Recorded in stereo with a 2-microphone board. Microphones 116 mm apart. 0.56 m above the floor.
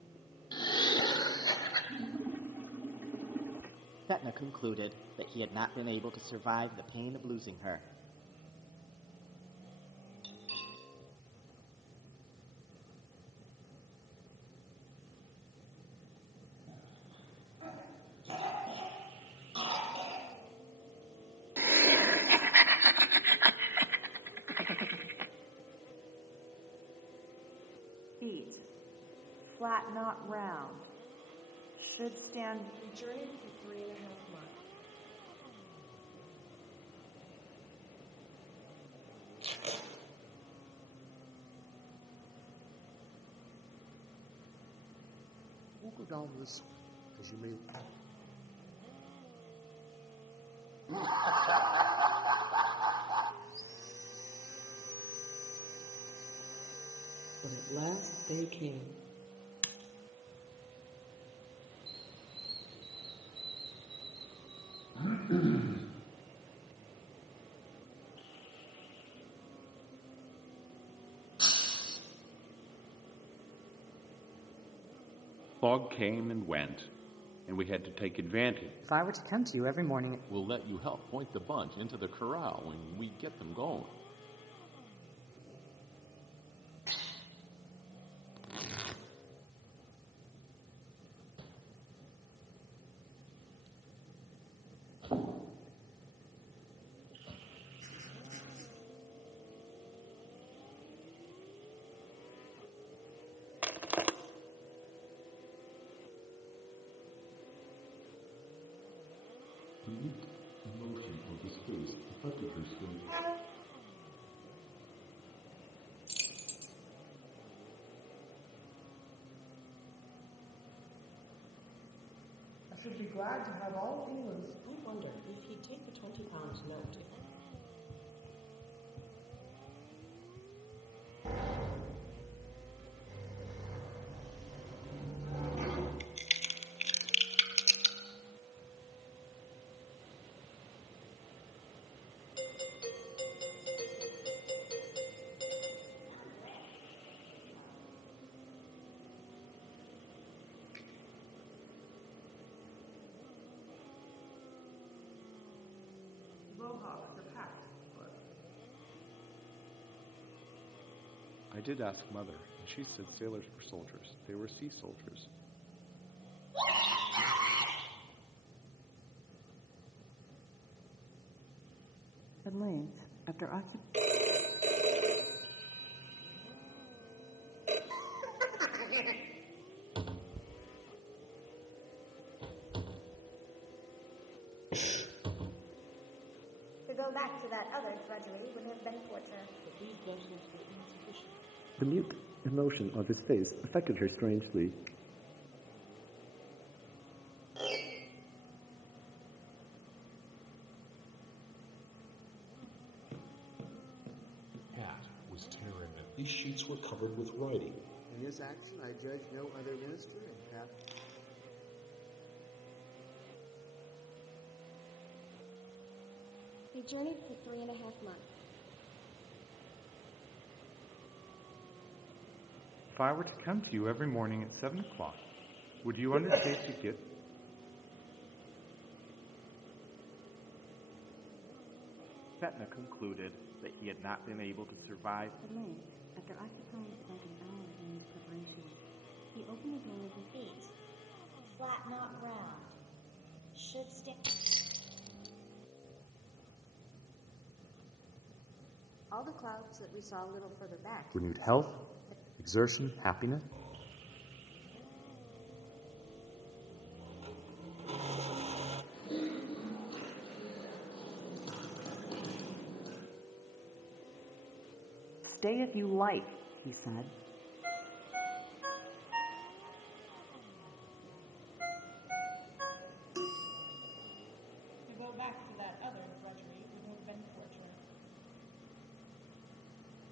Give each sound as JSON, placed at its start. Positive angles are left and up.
{"t": 0.5, "sound": "laughter", "side_deg": 35, "distance_m": 0.9}
{"t": 1.9, "sound": "a splash", "side_deg": -15, "distance_m": 0.6}
{"t": 4.1, "sound": "a man speaking", "side_deg": -40, "distance_m": 0.7}
{"t": 10.2, "sound": "cutlery clinking", "side_deg": 55, "distance_m": 2.5}
{"t": 16.7, "sound": "a cough", "side_deg": -50, "distance_m": 7.0}
{"t": 21.6, "sound": "laughter", "side_deg": -20, "distance_m": 0.7}
{"t": 28.2, "sound": "a woman speaking", "side_deg": -20, "distance_m": 1.7}
{"t": 32.8, "sound": "a woman speaking", "side_deg": 5, "distance_m": 3.0}
{"t": 39.4, "sound": "tape being pulled", "side_deg": -60, "distance_m": 3.0}
{"t": 45.8, "sound": "a man speaking", "side_deg": -30, "distance_m": 1.2}
{"t": 47.7, "sound": "a microwave", "side_deg": 25, "distance_m": 3.5}
{"t": 50.9, "sound": "laughter", "side_deg": -35, "distance_m": 1.2}
{"t": 53.4, "sound": "sawing", "side_deg": -25, "distance_m": 3.5}
{"t": 57.4, "sound": "a woman speaking", "side_deg": -60, "distance_m": 1.7}
{"t": 59.6, "sound": "scissors", "side_deg": 15, "distance_m": 0.6}
{"t": 61.9, "sound": "a squeak", "side_deg": -45, "distance_m": 3.5}
{"t": 65.0, "sound": "throat clearing", "side_deg": 45, "distance_m": 4.0}
{"t": 71.4, "sound": "breaking glass", "side_deg": 40, "distance_m": 3.0}
{"t": 75.6, "sound": "a man speaking", "side_deg": -10, "distance_m": 0.7}
{"t": 78.8, "sound": "a man speaking", "side_deg": -30, "distance_m": 0.9}
{"t": 80.3, "sound": "a man speaking", "side_deg": -40, "distance_m": 0.8}
{"t": 86.9, "sound": "dishes clattering", "side_deg": -25, "distance_m": 8.0}
{"t": 88.4, "sound": "tearing paper", "side_deg": 10, "distance_m": 1.5}
{"t": 91.4, "sound": "a whoosh", "side_deg": -45, "distance_m": 2.5}
{"t": 97.8, "sound": "writing", "side_deg": -90, "distance_m": 3.5}
{"t": 103.6, "sound": "crushing", "side_deg": -15, "distance_m": 0.6}
{"t": 109.8, "sound": "a man speaking", "side_deg": 45, "distance_m": 4.5}
{"t": 113.1, "sound": "a violin", "side_deg": -30, "distance_m": 0.7}
{"t": 116.1, "sound": "keys jangling", "side_deg": 50, "distance_m": 1.3}
{"t": 122.7, "sound": "a woman speaking", "side_deg": 30, "distance_m": 3.0}
{"t": 124.7, "sound": "a woman speaking", "side_deg": 55, "distance_m": 2.5}
{"t": 126.2, "sound": "footsteps", "side_deg": 30, "distance_m": 1.5}
{"t": 131.2, "sound": "a sliding door", "side_deg": -80, "distance_m": 9.0}
{"t": 136.0, "sound": "a crack", "side_deg": 70, "distance_m": 1.0}
{"t": 142.4, "sound": "a doorbell", "side_deg": 45, "distance_m": 4.0}
{"t": 146.1, "sound": "a woman speaking", "side_deg": 70, "distance_m": 5.5}
{"t": 150.7, "sound": "a finger snap", "side_deg": -25, "distance_m": 4.0}
{"t": 156.5, "sound": "a woman speaking", "side_deg": 15, "distance_m": 5.0}
{"t": 161.5, "sound": "a man speaking", "side_deg": -10, "distance_m": 0.8}
{"t": 166.5, "sound": "a shout", "side_deg": -40, "distance_m": 7.5}
{"t": 172.4, "sound": "a woman speaking", "side_deg": 25, "distance_m": 1.1}
{"t": 173.9, "sound": "a phone ringing", "side_deg": -75, "distance_m": 1.3}
{"t": 177.9, "sound": "laughter", "side_deg": -35, "distance_m": 2.0}
{"t": 179.9, "sound": "a cupboard door", "side_deg": -45, "distance_m": 0.8}
{"t": 184.7, "sound": "breathing", "side_deg": 75, "distance_m": 1.0}
{"t": 186.9, "sound": "a woman speaking", "side_deg": 25, "distance_m": 3.0}
{"t": 189.7, "sound": "a woman speaking", "side_deg": -55, "distance_m": 1.7}
{"t": 191.8, "sound": "a man speaking", "side_deg": -20, "distance_m": 0.8}
{"t": 194.9, "sound": "a finger snap", "side_deg": 25, "distance_m": 0.8}
{"t": 197.6, "sound": "a piano", "side_deg": -5, "distance_m": 2.5}
{"t": 202.6, "sound": "footsteps", "side_deg": -80, "distance_m": 3.0}
{"t": 204.7, "sound": "a man speaking", "side_deg": -50, "distance_m": 1.7}
{"t": 206.2, "sound": "a man speaking", "side_deg": 65, "distance_m": 1.9}
{"t": 208.1, "sound": "a man speaking", "side_deg": 30, "distance_m": 1.3}
{"t": 210.8, "sound": "crushing", "side_deg": -80, "distance_m": 4.0}
{"t": 216.7, "sound": "a woman speaking", "side_deg": 45, "distance_m": 1.4}
{"t": 222.9, "sound": "a man speaking", "side_deg": -15, "distance_m": 1.0}
{"t": 226.1, "sound": "a sneeze", "side_deg": -25, "distance_m": 1.7}
{"t": 232.4, "sound": "a man speaking", "side_deg": -15, "distance_m": 0.9}
{"t": 235.4, "sound": "a woman speaking", "side_deg": -15, "distance_m": 1.3}
{"t": 240.3, "sound": "a woman speaking", "side_deg": -60, "distance_m": 2.5}
{"t": 244.2, "sound": "keys jangling", "side_deg": -45, "distance_m": 0.9}
{"t": 249.1, "sound": "a woman speaking", "side_deg": 30, "distance_m": 1.6}
{"t": 251.1, "sound": "a man speaking", "side_deg": 30, "distance_m": 0.8}
{"t": 253.5, "sound": "a sliding door", "side_deg": -55, "distance_m": 0.8}
{"t": 258.9, "sound": "typing on a keyboard", "side_deg": 50, "distance_m": 8.5}
{"t": 265.2, "sound": "a woman speaking", "side_deg": 20, "distance_m": 1.1}
{"t": 267.6, "sound": "a ringtone", "side_deg": -10, "distance_m": 1.7}
{"t": 273.1, "sound": "a bell", "side_deg": -25, "distance_m": 2.0}
{"t": 274.9, "sound": "a woman speaking", "side_deg": -70, "distance_m": 3.0}